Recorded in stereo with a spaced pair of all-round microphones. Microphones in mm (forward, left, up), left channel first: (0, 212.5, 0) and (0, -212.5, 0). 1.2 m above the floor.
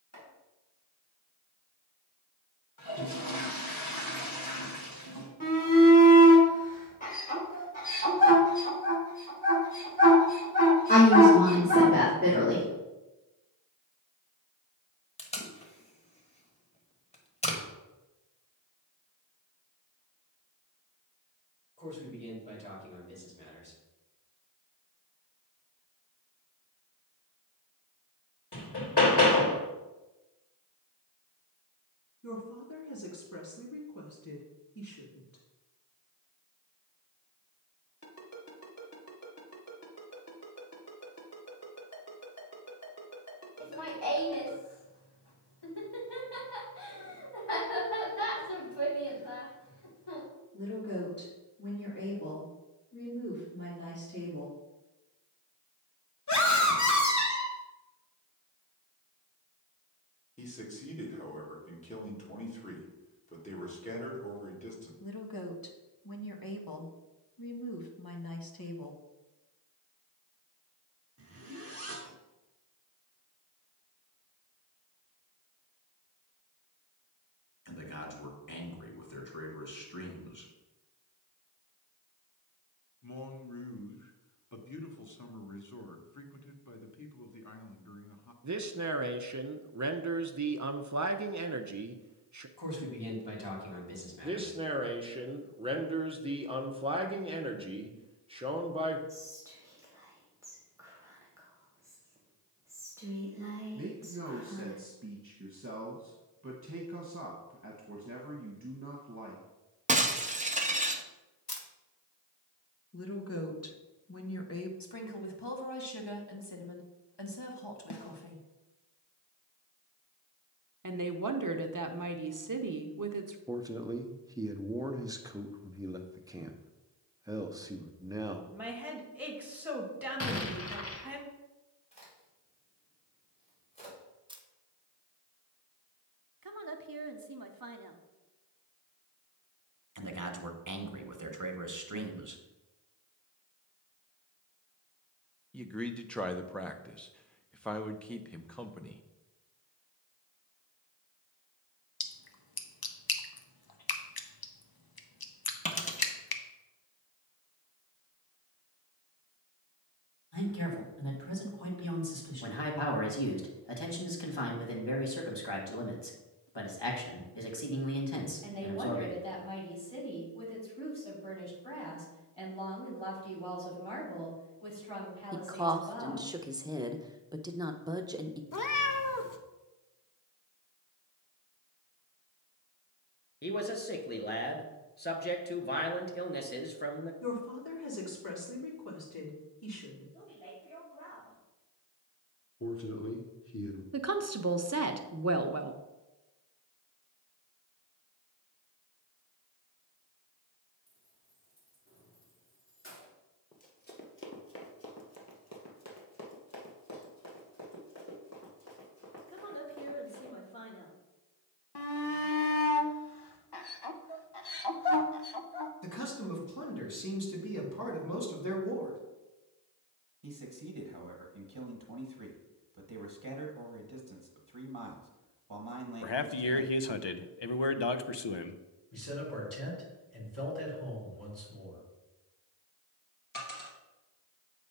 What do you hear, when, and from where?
0.1 s chopping: 35° left (ahead or behind), 3 m
2.8 s a toilet flushing: 50° left (ahead or behind), 1.5 m
5.4 s a shout: 20° left (ahead or behind), 4 m
10.9 s a woman speaking: 20° left (ahead or behind), 3 m
15.2 s tape being pulled: 15° left (ahead or behind), 1.3 m
21.8 s a man speaking: 15° left (ahead or behind), 3 m
28.5 s hammering: 65° left (ahead or behind), 1.7 m
32.2 s a woman speaking: 40° left (ahead or behind), 2.0 m
38.0 s a ringtone: 40° left (ahead or behind), 1.6 m
43.6 s laughter: 70° left (ahead or behind), 1.4 m
50.5 s a woman speaking: 25° left (ahead or behind), 2.5 m
56.3 s a scream: 40° left (ahead or behind), 1.0 m
60.4 s a man speaking: 15° left (ahead or behind), 2.0 m
65.0 s a woman speaking: 55° left (ahead or behind), 1.1 m
71.2 s a zipper: 35° right (ahead or behind), 1.2 m
77.7 s a man speaking: 45° left (ahead or behind), 1.6 m
83.0 s a man speaking: 45° left (ahead or behind), 0.9 m
88.4 s a man speaking: 45° right (ahead or behind), 0.6 m
92.6 s a man speaking: 75° left (ahead or behind), 2 m
94.2 s a man speaking: 15° right (ahead or behind), 0.9 m
99.1 s whispering: 5° right (ahead or behind), 1.4 m
103.8 s a man speaking: 30° right (ahead or behind), 1.1 m
109.9 s breaking glass: 20° right (ahead or behind), 0.6 m
111.5 s a camera shutter: 55° left (ahead or behind), 1.1 m
112.9 s a woman speaking: 35° left (ahead or behind), 1.0 m
114.8 s a woman speaking: 70° left (ahead or behind), 1.3 m
117.9 s a snare drum: 70° left (ahead or behind), 0.8 m
120.8 s a woman speaking: 45° right (ahead or behind), 0.7 m
123.5 s a man speaking: 10° right (ahead or behind), 0.6 m
128.5 s a woman speaking: 5° right (ahead or behind), 1.8 m
130.2 s an explosion: 35° left (ahead or behind), 0.7 m
131.9 s a crack: 15° left (ahead or behind), 2.5 m
134.3 s a camera shutter: 10° right (ahead or behind), 0.7 m
136.4 s a woman speaking: 55° right (ahead or behind), 0.8 m
139.9 s a man speaking: 45° right (ahead or behind), 0.9 m
145.5 s a man speaking: 5° left (ahead or behind), 0.6 m
152.0 s a splash: 55° left (ahead or behind), 0.7 m
155.7 s a dropped coin: 15° left (ahead or behind), 0.8 m
160.3 s a woman speaking: 85° left, 2.0 m
162.4 s a man speaking: 75° left (ahead or behind), 1.7 m
168.4 s a woman speaking: 15° left (ahead or behind), 3.5 m
175.3 s a woman speaking: 10° right (ahead or behind), 0.6 m
178.5 s a cat meowing: 50° left (ahead or behind), 0.6 m
183.4 s a man speaking: 25° left (ahead or behind), 1.1 m
187.2 s a woman speaking: 60° left (ahead or behind), 2.5 m
190.1 s a woman speaking: 15° left (ahead or behind), 3.5 m
192.6 s a man speaking: 30° left (ahead or behind), 0.9 m
193.9 s a woman speaking: 40° right (ahead or behind), 0.6 m
200.9 s keys jangling: 30° left (ahead or behind), 2.5 m
203.5 s running footsteps: 20° left (ahead or behind), 1.4 m; by 210.3 s 35° left (ahead or behind), 4 m
209.3 s a woman speaking: 15° left (ahead or behind), 1.9 m
211.8 s a shout: 65° left (ahead or behind), 0.8 m
215.8 s a man speaking: 45° left (ahead or behind), 2.5 m
220.2 s a man speaking: 60° right (ahead or behind), 1.1 m
226.0 s a man speaking: 80° left, 0.6 m
228.9 s a man speaking: 50° left (ahead or behind), 4 m
233.3 s a dropped coin: 50° left (ahead or behind), 2.5 m